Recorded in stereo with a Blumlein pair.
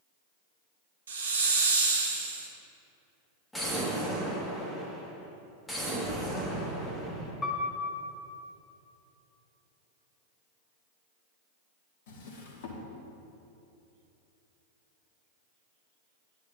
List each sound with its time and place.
1.1 s a hiss: 65° right, 1.1 m
3.5 s an explosion: 10° left, 2 m
7.4 s a piano: 15° left, 1.2 m
12.1 s a drawer: 55° left, 1.3 m